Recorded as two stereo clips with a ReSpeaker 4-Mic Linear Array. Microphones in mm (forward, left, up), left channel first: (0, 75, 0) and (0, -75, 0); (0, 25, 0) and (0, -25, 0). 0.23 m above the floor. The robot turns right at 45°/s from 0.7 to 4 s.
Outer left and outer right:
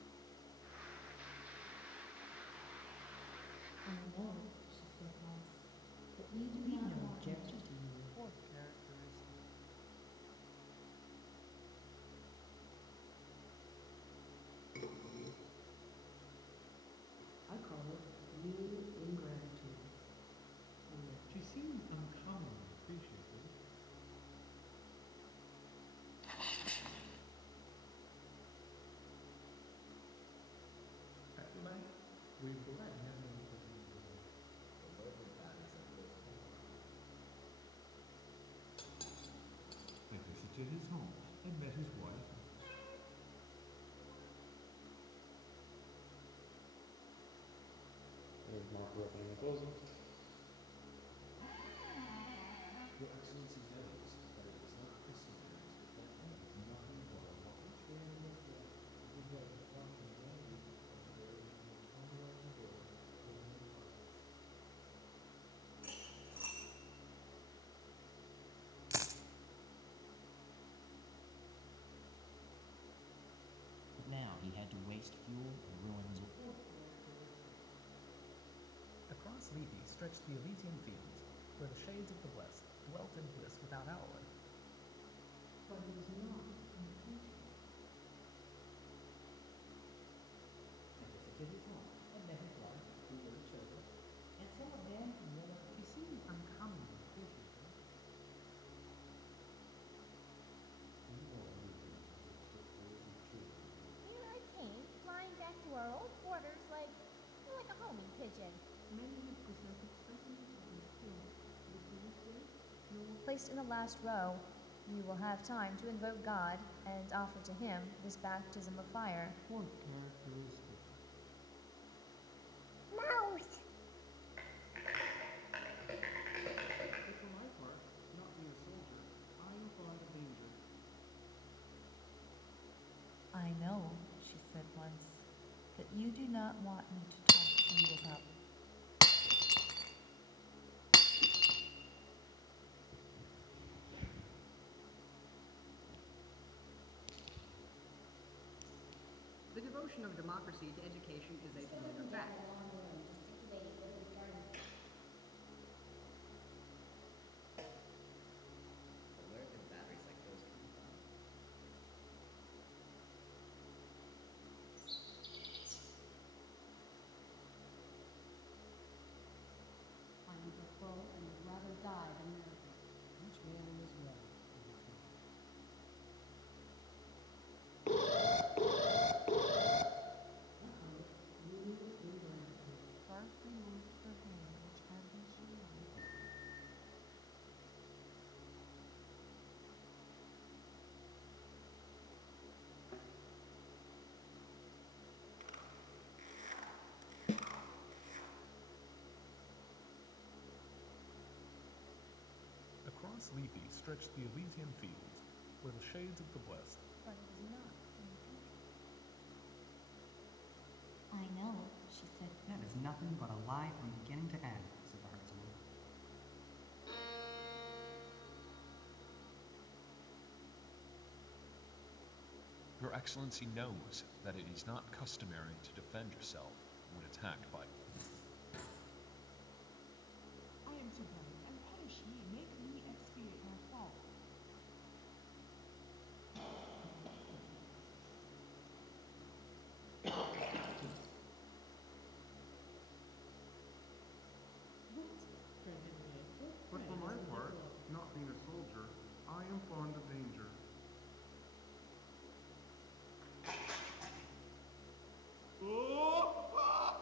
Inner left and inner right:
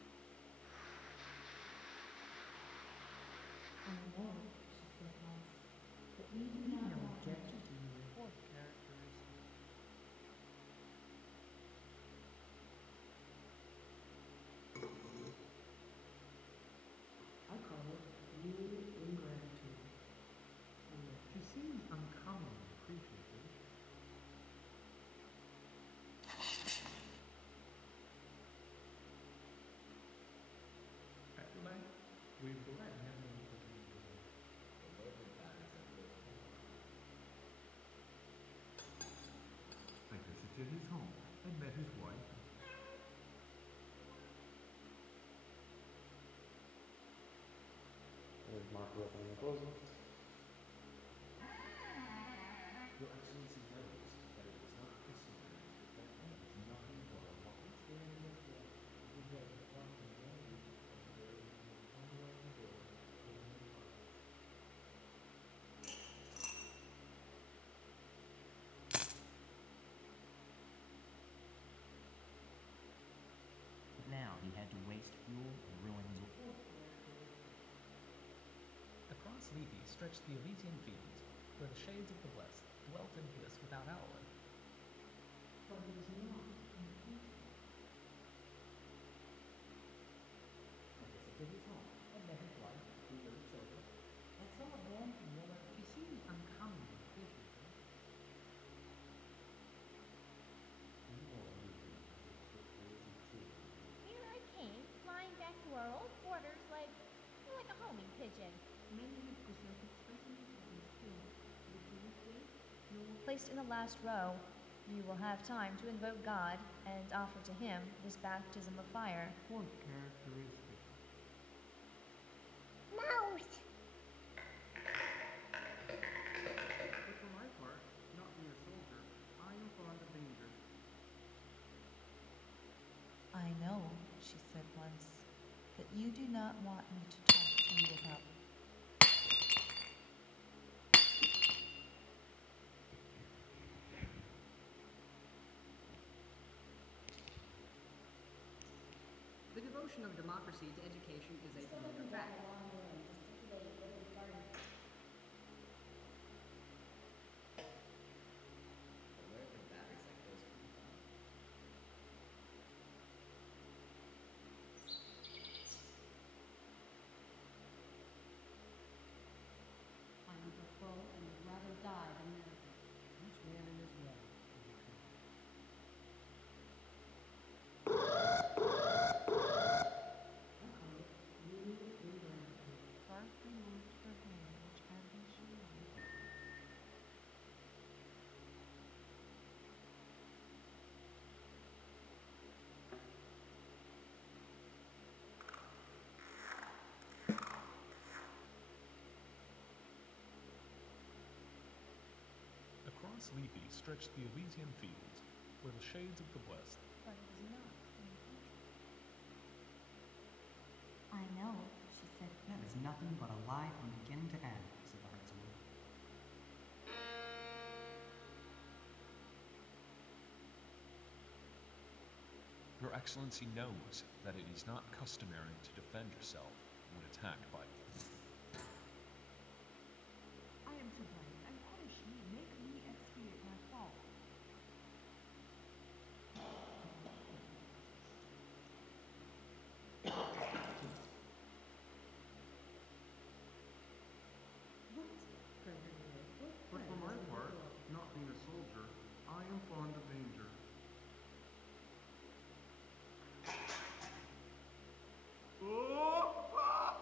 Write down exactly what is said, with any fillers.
I know, she said once, but we do not want object to you or characteristics. I call it real ingratitude. And yet he seemed uncommonly appreciative. At length, we bled him into the evening. The local bodies of this war. I visited his home and met his wife. There's Mark working on the closing. Your Excellency's notice that it is not customary to declare enemies nothing but a lie. Excellency, we have become endangered from bearing the Antonio sword within the heart. But now he had to waste fuel and ruin his fourth characteristic. Across Lethe stretched the Elysian fields, where the shades of the blessed dwelt in bliss without alloy. But it was not in the future. I visited his home and met his wife, two little children, and some of them never. She seemed uncommonly appreciative. Meanwhile, Lethe was a rosy too. Here I came, flying back to our old quarters like, like a homing pigeon. Many have presented specimens of their skills, but if you look there, no one. Placed in the last row, you will have time to invoke God and offer to him this baptism of fire. Fourth characteristic. Mouse! But for my part, not being a soldier, I am fond of danger. I know, she said once, that you do not want me to talk to you about. The devotion of democracy to education is a familiar fact. Just take today, it'll be learned. But where could batteries like those come from? I am her foe and would rather die than marry her. Each man in his way is a traitor. I call it real ingratitude. Garth removed her hand which had been shielding. Across Lethe stretched the Elysian fields, where the shades of the blessed. But it was not in the future. I know, she said. That is nothing but a lie from beginning to end, said the herdsman. Your Excellency knows that it is not customary to defend yourself when attacked by. I am to blame, and punish me, make me expiate my fault. But for my part, not being a soldier, I am fond of danger. Oh!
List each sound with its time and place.
3.9 s a woman speaking: 35° left (ahead or behind), 5.5 m; by 7.6 s 25° left (ahead or behind), 5.5 m
6.6 s a woman speaking: 55° left (ahead or behind), 3 m
8.2 s a man speaking: 20° left (ahead or behind), 1.1 m
14.8 s dishes clattering: 65° left (ahead or behind), 2 m
17.5 s a woman speaking: 5° right (ahead or behind), 6 m
21.3 s a man speaking: 65° left (ahead or behind), 3 m
26.2 s a sneeze: 10° left (ahead or behind), 1.6 m
31.4 s a woman speaking: 30° left (ahead or behind), 4 m
34.8 s a man speaking: 25° left (ahead or behind), 5.5 m
38.8 s cutlery clinking: 40° left (ahead or behind), 1.9 m
40.1 s a man speaking: 45° right (ahead or behind), 2.5 m
42.6 s a cat meowing: 35° left (ahead or behind), 9 m
48.5 s writing: 80° left, 3 m
51.4 s a squeak: 35° left (ahead or behind), 3.5 m
53.0 s a man speaking: 60° left (ahead or behind), 7.5 m
56.2 s a man speaking: 65° left (ahead or behind), 5.5 m
57.6 s a man speaking: 65° right (ahead or behind), 4.5 m
59.0 s a man speaking: 50° right (ahead or behind), 8 m
65.8 s cutlery clinking: 10° right (ahead or behind), 7.5 m
68.9 s a dropped coin: 20° right (ahead or behind), 0.7 m
74.0 s a man speaking: 45° right (ahead or behind), 1.3 m
76.4 s a man speaking: 65° right (ahead or behind), 6 m
79.1 s a man speaking: 20° left (ahead or behind), 1.2 m
85.7 s a woman speaking: 5° right (ahead or behind), 8.5 m
91.0 s a man speaking: 55° left (ahead or behind), 6 m
95.7 s a man speaking: 20° left (ahead or behind), 2.5 m
101.1 s a man speaking: 75° right (ahead or behind), 5.5 m
104.0 s a woman speaking: 20° right (ahead or behind), 0.9 m
108.9 s a woman speaking: 20° right (ahead or behind), 3 m
113.3 s a woman speaking: 25° left (ahead or behind), 1.1 m
119.5 s a man speaking: 40° right (ahead or behind), 1.5 m
122.9 s a child speaking: 20° left (ahead or behind), 0.5 m
124.4 s typing on a keyboard: 20° right (ahead or behind), 8.5 m
127.1 s a man speaking: 45° left (ahead or behind), 2.5 m
133.3 s a woman speaking: 10° left (ahead or behind), 1.4 m
137.3 s breaking glass: 30° left (ahead or behind), 0.6 m
142.9 s a crack: 35° right (ahead or behind), 2.5 m
149.5 s a man speaking: 10° right (ahead or behind), 2.5 m
151.6 s a woman speaking: 80° right, 7 m
154.5 s a gunshot: 65° right (ahead or behind), 4.5 m
157.6 s a snare drum: 20° right (ahead or behind), 2.0 m
159.2 s a man speaking: 5° left (ahead or behind), 5 m
164.8 s a bird: 30° right (ahead or behind), 3.5 m
170.3 s a woman speaking: 25° left (ahead or behind), 1.8 m
173.2 s a man speaking: 40° left (ahead or behind), 1.2 m
177.9 s an alarm: 60° left (ahead or behind), 1.3 m
180.6 s a woman speaking: 70° right (ahead or behind), 7.5 m
183.1 s a woman speaking: 25° right (ahead or behind), 1.3 m
186.0 s a microwave: 30° left (ahead or behind), 4 m
192.9 s a thud: 30° left (ahead or behind), 8 m
195.4 s a zipper: 60° right (ahead or behind), 2.5 m
197.3 s a snare drum: 55° left (ahead or behind), 0.6 m
202.8 s a man speaking: 15° left (ahead or behind), 0.9 m
207.1 s a woman speaking: 15° right (ahead or behind), 1.6 m
211.1 s a woman speaking: 50° left (ahead or behind), 2 m
212.5 s a man speaking: 10° right (ahead or behind), 2.5 m
216.9 s a violin: 30° left (ahead or behind), 2.5 m
222.8 s a man speaking: centre (ahead or behind), 1.0 m
227.8 s a cupboard door: 10° left (ahead or behind), 4.5 m
230.7 s a woman speaking: 40° left (ahead or behind), 1.7 m
236.3 s a cough: centre (ahead or behind), 5 m
240.3 s a splash: 80° left, 4 m
244.9 s a woman speaking: 55° left (ahead or behind), 3 m
246.7 s a man speaking: 15° left (ahead or behind), 3 m
253.2 s tearing paper: 5° right (ahead or behind), 9 m
255.6 s a scream: 45° right (ahead or behind), 1.7 m